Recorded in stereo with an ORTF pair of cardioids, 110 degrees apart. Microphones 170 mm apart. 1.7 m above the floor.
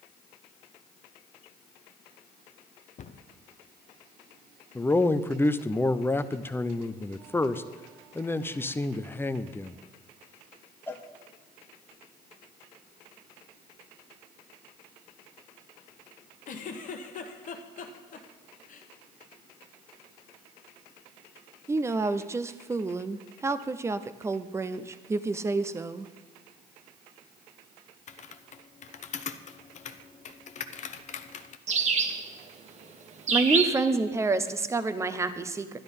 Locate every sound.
3.0 s a cupboard door: 45° left, 0.8 m
4.8 s a man speaking: 15° left, 0.6 m
10.9 s a cowbell: 10° left, 0.9 m
16.5 s a giggle: 50° left, 1.3 m
21.7 s a woman speaking: 15° right, 0.7 m
28.1 s typing on a keyboard: 45° left, 0.8 m
31.7 s a bird: 45° right, 1.6 m
33.3 s a woman speaking: 15° right, 0.9 m